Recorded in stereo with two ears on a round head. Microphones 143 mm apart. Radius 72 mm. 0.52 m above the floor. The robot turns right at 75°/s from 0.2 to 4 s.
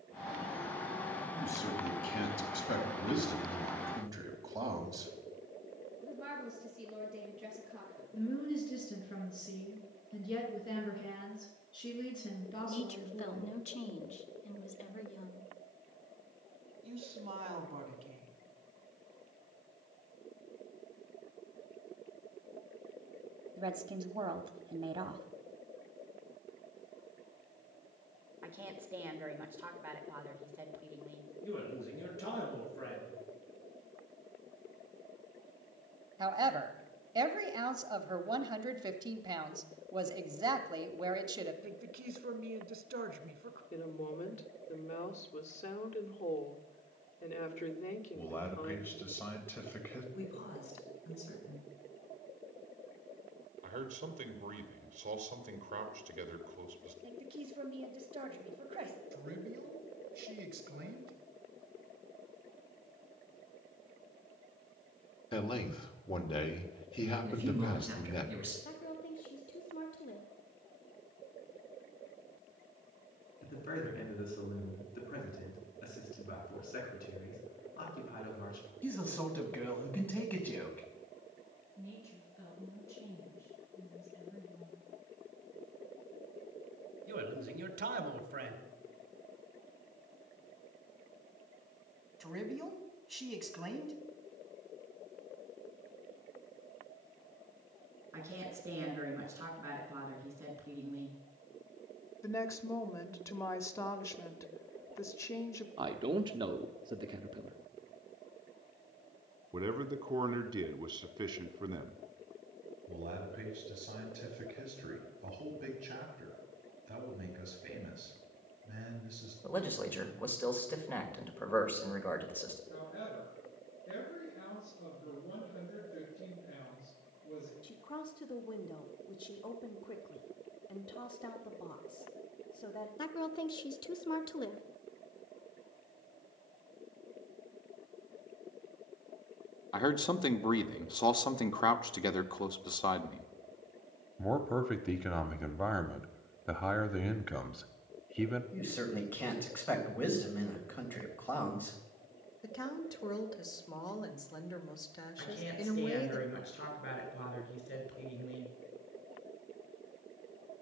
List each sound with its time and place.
1.3 s a man speaking: 5° left, 3.5 m; by 5.1 s 155° right, 3.5 m
6.0 s a woman speaking: 5° right (ahead or behind), 8.5 m
8.1 s a woman speaking: 30° left (ahead or behind), 7 m
12.6 s a woman speaking: 45° left (ahead or behind), 1.8 m
16.8 s a woman speaking: 40° right (ahead or behind), 4 m
23.6 s a woman speaking: 30° right (ahead or behind), 1.1 m
28.4 s a woman speaking: 15° right (ahead or behind), 2 m
31.4 s a man speaking: 20° left (ahead or behind), 7.5 m
36.2 s a woman speaking: 25° right (ahead or behind), 1.2 m
41.6 s a woman speaking: 65° right (ahead or behind), 1.6 m
43.7 s a woman speaking: 45° left (ahead or behind), 1.4 m
48.1 s a man speaking: 15° left (ahead or behind), 2 m
50.1 s a woman speaking: 80° left, 5.5 m
53.6 s a man speaking: 50° right (ahead or behind), 2.5 m
57.0 s a woman speaking: 35° right (ahead or behind), 3 m
59.1 s a man speaking: 65° right (ahead or behind), 3.5 m
65.3 s a man speaking: 30° left (ahead or behind), 1.9 m
67.2 s a man speaking: 15° right (ahead or behind), 6.5 m
68.7 s a woman speaking: 55° left (ahead or behind), 1.5 m
73.4 s a man speaking: 60° left (ahead or behind), 6.5 m
78.8 s a man speaking: 10° left (ahead or behind), 4 m
81.8 s a woman speaking: 20° left (ahead or behind), 9.5 m
87.1 s a man speaking: 60° right (ahead or behind), 2.5 m
92.2 s a man speaking: centre (ahead or behind), 3 m
98.1 s a woman speaking: 15° right (ahead or behind), 8 m
102.2 s a woman speaking: 20° left (ahead or behind), 1.1 m
105.8 s a man speaking: 30° right (ahead or behind), 0.8 m
109.5 s a man speaking: 25° right (ahead or behind), 0.9 m
112.9 s a man speaking: 50° right (ahead or behind), 2.5 m
119.4 s a man speaking: 10° left (ahead or behind), 2.5 m
122.7 s a woman speaking: 55° left (ahead or behind), 7 m
127.6 s a woman speaking: 30° left (ahead or behind), 0.9 m
133.0 s a woman speaking: 25° left (ahead or behind), 0.8 m
139.7 s a man speaking: 30° left (ahead or behind), 0.8 m
144.2 s a man speaking: 5° left (ahead or behind), 0.8 m
148.5 s a man speaking: 15° left (ahead or behind), 3 m
152.4 s a woman speaking: 25° left (ahead or behind), 1.8 m
155.2 s a woman speaking: 80° left, 6.5 m